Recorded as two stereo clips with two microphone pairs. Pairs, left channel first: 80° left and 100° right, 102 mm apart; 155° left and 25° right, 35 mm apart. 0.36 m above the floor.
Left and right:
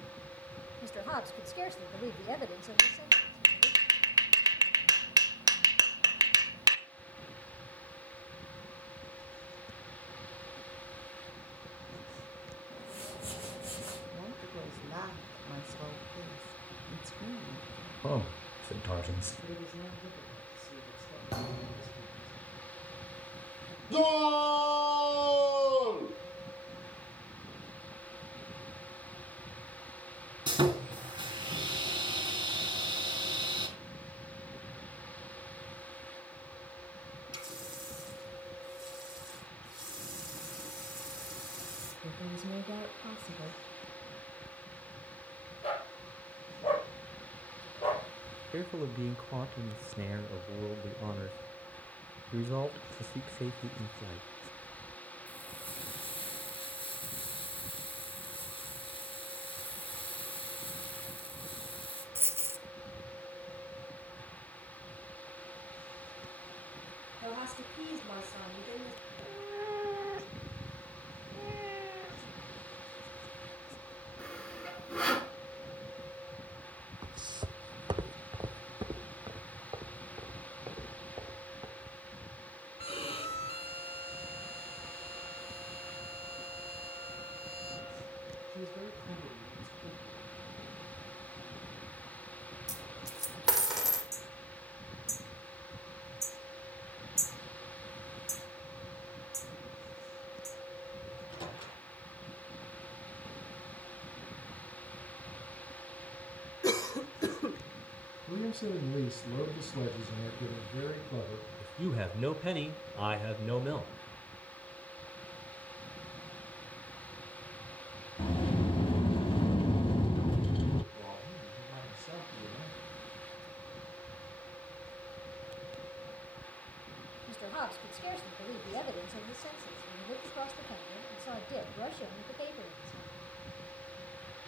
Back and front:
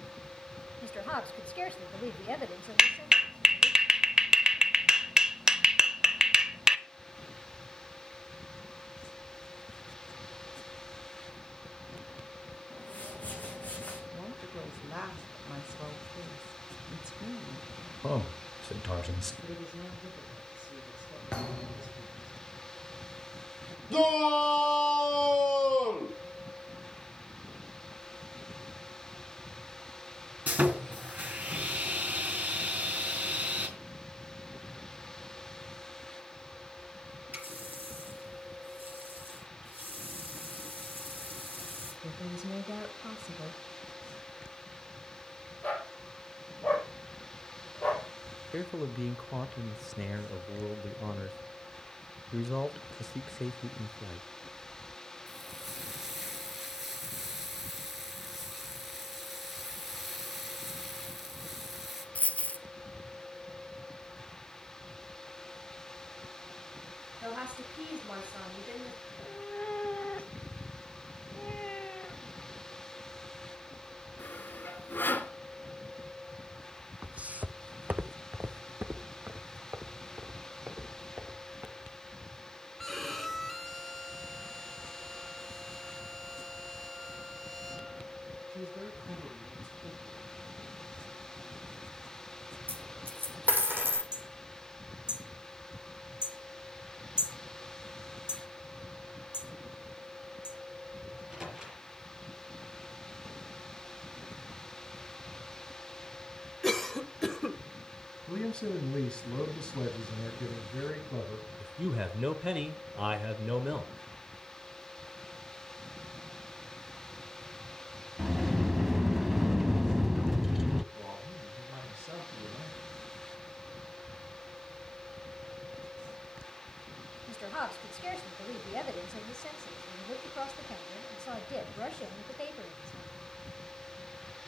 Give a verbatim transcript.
Mister Hobbs could scarcely believe the evidence of his senses. One of the girls laughed at my swelled face and screamed. Oh, said Tarzan. It was not difficult to see the swell. Goal! There was no doubt possible. Fearful of being caught in the snare of worldly honor, he resolved to seek safety in flight. Thou hast appeased my son within the... He was very clever. Williamson and Lease loaded the sledges and are getting very clever. If you have no penny, I have no milk. Mister Hobbs could scarcely believe the evidence of his senses when he looked across the counter and saw Dick rush in with the paper in his hand.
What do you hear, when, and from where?
0.8 s a woman speaking: 120° left, 1.2 m
2.8 s a clap: 85° right, 0.7 m
12.7 s a whoosh: 105° left, 6 m
14.1 s a woman speaking: 75° right, 1.5 m
18.0 s a man speaking: 80° left, 1.5 m
19.4 s a man speaking: 45° left, 5 m
21.3 s a thud: 85° left, 2.5 m
23.9 s a shout: 70° left, 9 m
30.5 s sawing: 60° right, 4 m
37.3 s a running tap: 55° right, 4.5 m
42.0 s a woman speaking: 90° right, 2 m
45.6 s a dog barking: 100° left, 5 m
48.5 s a man speaking: 130° right, 0.9 m
55.3 s frying: 55° left, 2.5 m
62.1 s a dropped coin: 165° right, 0.8 m
67.2 s a woman speaking: 75° right, 6.5 m
69.0 s a cat meowing: 165° right, 0.9 m
74.2 s sawing: 160° left, 2 m
77.0 s footsteps: 70° right, 0.6 m; by 81.9 s 45° right, 3 m
82.8 s a violin: 65° left, 1.9 m
88.5 s a man speaking: 50° right, 7.5 m
92.7 s a dropped coin: 10° right, 8 m
94.1 s hammering: 30° left, 2 m
101.1 s a microwave: 45° left, 5 m
106.6 s a cough: 75° left, 1.6 m
108.3 s a man speaking: 90° left, 2.5 m
111.6 s a man speaking: 25° right, 1.2 m
118.2 s a sliding door: 55° left, 0.5 m
120.9 s a man speaking: 35° right, 9.5 m
127.3 s a woman speaking: 85° left, 2 m